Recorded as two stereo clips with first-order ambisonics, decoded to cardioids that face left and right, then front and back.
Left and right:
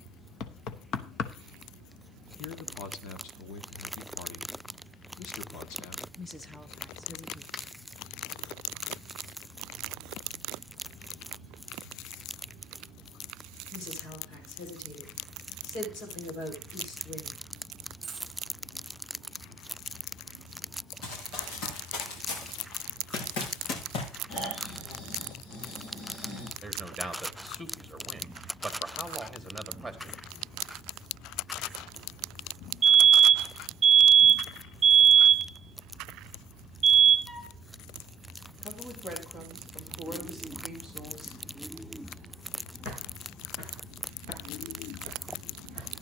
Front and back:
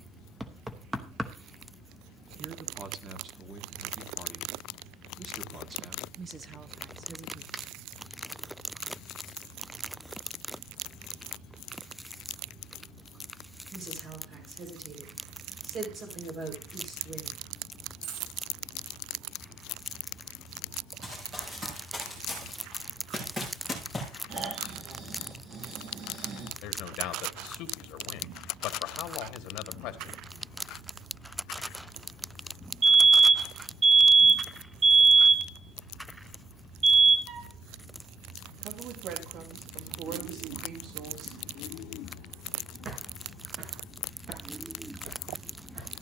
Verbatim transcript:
Here are the Podsnaps away from happy party. Mister Podsnap. Missus Halifax hesitates. Missus Halifax hesitated. Said something about east wind. There's no doubt that the Sukies are wind, but for how long is another question. Cover with breadcrumbs and pour over some cream sauce.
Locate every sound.
0.4 s knocking: 95° left, 0.9 m
2.4 s a man speaking: 110° left, 1.7 m
6.2 s a woman speaking: 155° left, 0.8 m
7.5 s a finger snap: 155° left, 0.8 m
13.7 s a woman speaking: 125° left, 4.5 m
18.0 s a dropped coin: 165° right, 2.5 m
21.0 s running footsteps: 110° left, 7 m; by 24.1 s 85° left, 4.5 m
24.3 s snoring: 130° left, 8 m
26.6 s a man speaking: straight ahead, 1.4 m
32.8 s a fire alarm: 135° right, 1.4 m
37.3 s a flute: 175° left, 2 m
38.6 s a woman speaking: 150° left, 3.5 m
42.9 s footsteps: 125° left, 3.5 m; by 45.9 s 135° left, 8 m